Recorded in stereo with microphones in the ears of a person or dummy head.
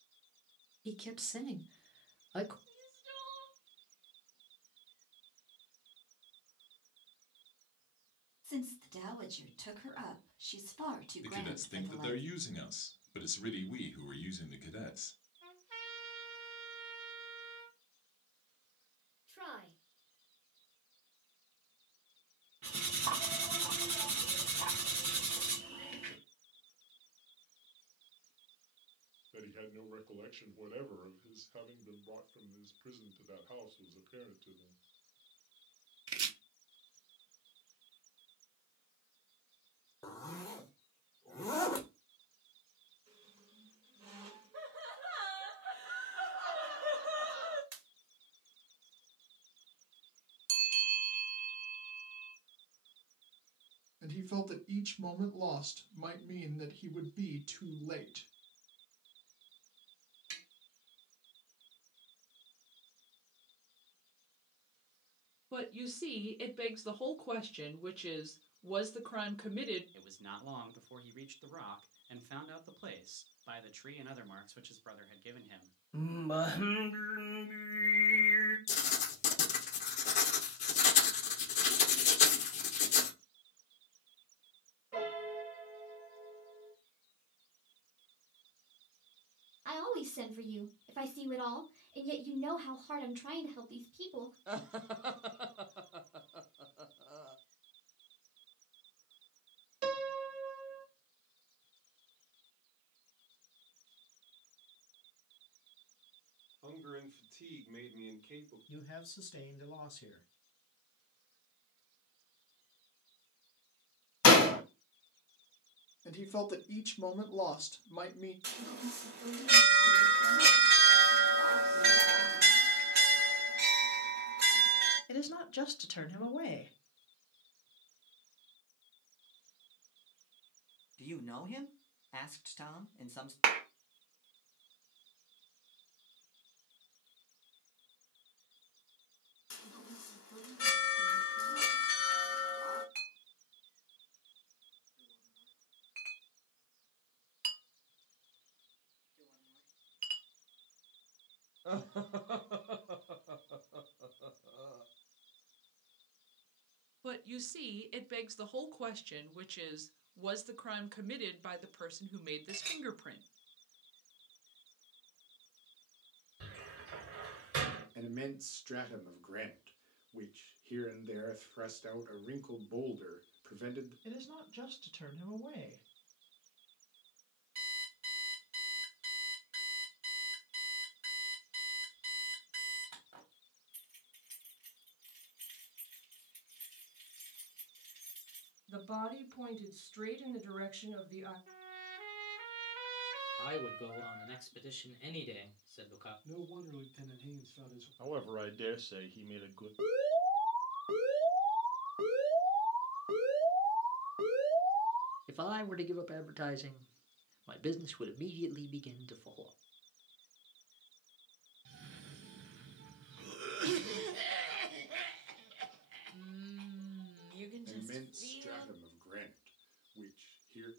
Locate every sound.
0.8 s a woman speaking: 5° right (ahead or behind), 1.0 m
2.7 s crying: 75° right (ahead or behind), 1.3 m
8.4 s a woman speaking: 20° right (ahead or behind), 1.4 m
11.2 s a man speaking: 55° left (ahead or behind), 0.8 m
15.4 s a trumpet: 30° right (ahead or behind), 1.5 m
19.3 s a woman speaking: 5° right (ahead or behind), 1.0 m
22.6 s cutlery clinking: 40° right (ahead or behind), 1.0 m
29.3 s a man speaking: 35° right (ahead or behind), 1.0 m
36.1 s chopping: 25° right (ahead or behind), 0.8 m
40.0 s a zipper: 15° left (ahead or behind), 0.6 m
43.1 s a squeak: 30° right (ahead or behind), 1.3 m
44.5 s laughter: 55° right (ahead or behind), 1.0 m
47.7 s a pop: 75° right (ahead or behind), 1.6 m
50.5 s a bell: 40° right (ahead or behind), 0.6 m
54.0 s a woman speaking: 85° right, 1.8 m
60.3 s tapping: 85° right, 1.7 m
65.5 s a woman speaking: centre (ahead or behind), 0.6 m
69.9 s a man speaking: 75° right (ahead or behind), 0.8 m
75.9 s singing: 15° left (ahead or behind), 0.8 m
78.7 s writing: 35° left (ahead or behind), 0.6 m
84.9 s a piano: 10° right (ahead or behind), 1.3 m
89.7 s a woman speaking: 35° right (ahead or behind), 1.0 m
94.5 s laughter: 5° right (ahead or behind), 0.5 m
99.8 s a piano: 30° right (ahead or behind), 0.7 m
106.6 s a man speaking: 45° right (ahead or behind), 1.3 m
108.7 s a man speaking: 60° left (ahead or behind), 1.0 m
114.2 s a door slam: 65° left (ahead or behind), 1.0 m
116.0 s a woman speaking: 10° left (ahead or behind), 0.6 m
118.4 s a chime: 50° right (ahead or behind), 1.4 m
125.1 s a woman speaking: 70° left (ahead or behind), 0.7 m
131.0 s a man speaking: 15° left (ahead or behind), 0.8 m
133.4 s a clap: 40° right (ahead or behind), 0.7 m
139.5 s a chime: 65° left (ahead or behind), 0.9 m
142.9 s a clink: 50° right (ahead or behind), 1.0 m
147.4 s a clink: 55° right (ahead or behind), 0.7 m
151.7 s laughter: 80° right, 0.6 m
157.0 s a woman speaking: 65° right (ahead or behind), 0.6 m
162.5 s a clink: 30° right (ahead or behind), 0.5 m
166.4 s a cupboard door: 65° right (ahead or behind), 1.8 m
167.9 s a man speaking: 75° right (ahead or behind), 1.1 m
174.0 s a woman speaking: 10° right (ahead or behind), 1.3 m
177.6 s an alarm clock: 40° right (ahead or behind), 1.6 m
183.7 s keys jangling: 25° right (ahead or behind), 1.5 m
188.7 s a woman speaking: 75° right (ahead or behind), 1.8 m
191.5 s a trumpet: 35° right (ahead or behind), 0.8 m
193.4 s a man speaking: 25° left (ahead or behind), 0.8 m
196.2 s a man speaking: 35° right (ahead or behind), 1.6 m
198.0 s a man speaking: 25° right (ahead or behind), 0.5 m
199.8 s an alarm: 5° right (ahead or behind), 1.0 m
205.3 s a man speaking: 10° right (ahead or behind), 0.6 m
211.7 s a cough: 55° right (ahead or behind), 0.6 m
217.7 s a man speaking: 25° right (ahead or behind), 0.6 m